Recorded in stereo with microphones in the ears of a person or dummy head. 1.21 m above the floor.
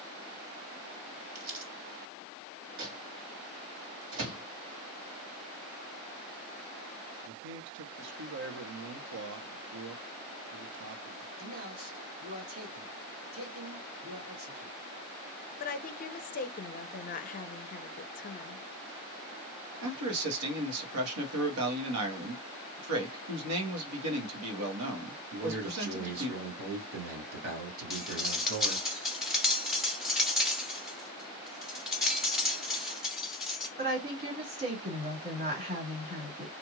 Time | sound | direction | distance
1.4 | crumpling | 60° right (ahead or behind) | 2 m
2.8 | a microwave | 70° right (ahead or behind) | 1.6 m
7.2 | a man speaking | 65° right (ahead or behind) | 0.9 m
11.4 | a man speaking | 35° right (ahead or behind) | 1.9 m
15.6 | a woman speaking | 45° left (ahead or behind) | 0.5 m
19.8 | a man speaking | 90° right | 1.2 m
25.3 | a man speaking | 55° right (ahead or behind) | 2 m
27.9 | cutlery clinking | 5° right (ahead or behind) | 0.6 m
33.8 | a woman speaking | 45° right (ahead or behind) | 1.9 m